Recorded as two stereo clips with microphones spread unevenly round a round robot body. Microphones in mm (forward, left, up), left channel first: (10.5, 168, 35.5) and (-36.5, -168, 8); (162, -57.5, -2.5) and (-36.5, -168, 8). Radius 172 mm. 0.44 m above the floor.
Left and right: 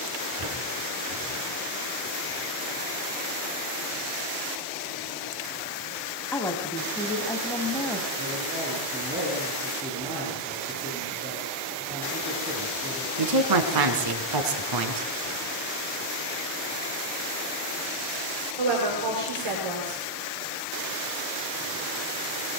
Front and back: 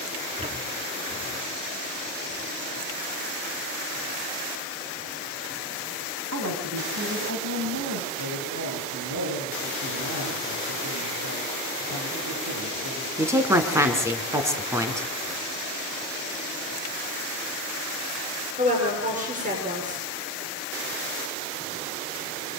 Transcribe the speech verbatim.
I like to be treated as an American. You take my fancy, that's the point. However, all she said was,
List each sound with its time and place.
0.4 s footsteps: 85° right, 7 m; by 4.1 s 115° right, 8.5 m
6.3 s a woman speaking: 165° left, 3 m
8.2 s a man speaking: 170° right, 8 m
13.2 s a woman speaking: 75° right, 4 m
18.6 s a woman speaking: 95° right, 8 m